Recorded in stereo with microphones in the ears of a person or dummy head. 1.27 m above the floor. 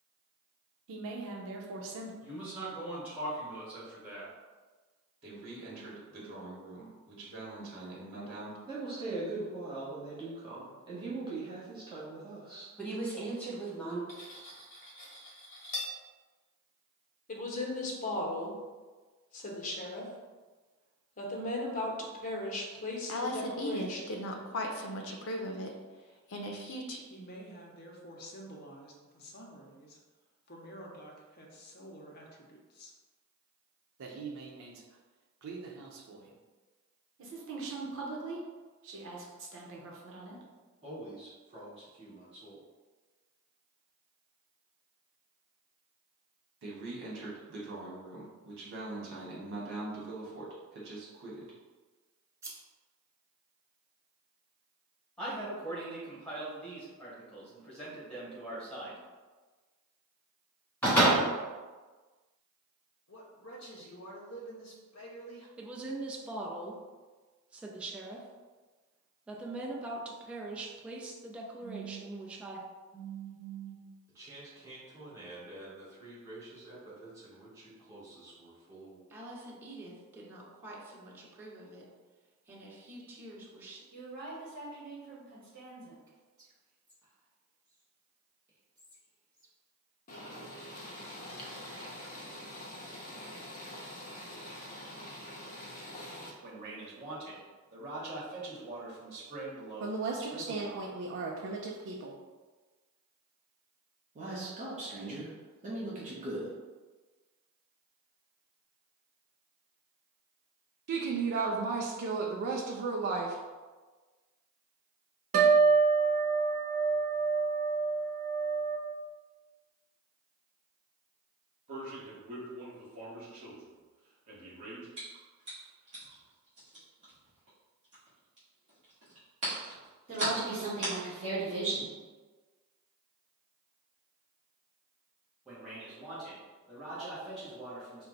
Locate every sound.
0.9 s a woman speaking: 75° right (ahead or behind), 0.8 m
2.2 s a man speaking: 10° right (ahead or behind), 1.6 m
5.2 s a man speaking: 30° right (ahead or behind), 1.2 m
8.7 s a woman speaking: 25° right (ahead or behind), 1.4 m
12.8 s a woman speaking: 5° left (ahead or behind), 1.4 m
14.1 s cutlery clinking: 45° left (ahead or behind), 1.3 m
17.3 s a woman speaking: 45° left (ahead or behind), 1.0 m
23.1 s a woman speaking: 75° left (ahead or behind), 0.6 m
27.1 s a woman speaking: 50° left (ahead or behind), 0.8 m
34.0 s a man speaking: 70° right (ahead or behind), 0.9 m
37.2 s a woman speaking: 60° right (ahead or behind), 0.9 m
40.8 s a man speaking: 30° right (ahead or behind), 1.9 m
46.6 s a man speaking: 70° right (ahead or behind), 1.3 m
52.4 s scissors: 15° right (ahead or behind), 0.9 m
55.2 s a man speaking: 5° left (ahead or behind), 1.4 m
60.8 s a door slam: 10° left (ahead or behind), 1.7 m
63.1 s a man speaking: 70° left (ahead or behind), 0.8 m
65.6 s a woman speaking: 5° right (ahead or behind), 0.6 m
71.6 s a phone buzzing: 35° right (ahead or behind), 1.9 m
74.1 s a man speaking: 15° right (ahead or behind), 1.7 m
79.1 s a woman speaking: 10° right (ahead or behind), 1.0 m
83.9 s a woman speaking: 55° right (ahead or behind), 1.4 m
86.1 s whispering: 20° right (ahead or behind), 0.7 m
90.1 s boiling: 45° left (ahead or behind), 0.8 m
96.4 s a man speaking: 40° right (ahead or behind), 1.1 m
99.8 s a woman speaking: 60° right (ahead or behind), 0.5 m
104.2 s a man speaking: 40° right (ahead or behind), 0.9 m
110.9 s a woman speaking: 55° right (ahead or behind), 0.5 m
115.3 s a guitar: 40° right (ahead or behind), 0.6 m
121.7 s a man speaking: 40° right (ahead or behind), 1.3 m
125.0 s chewing: 35° right (ahead or behind), 1.2 m
130.1 s a woman speaking: 35° right (ahead or behind), 1.6 m
135.4 s a man speaking: centre (ahead or behind), 1.6 m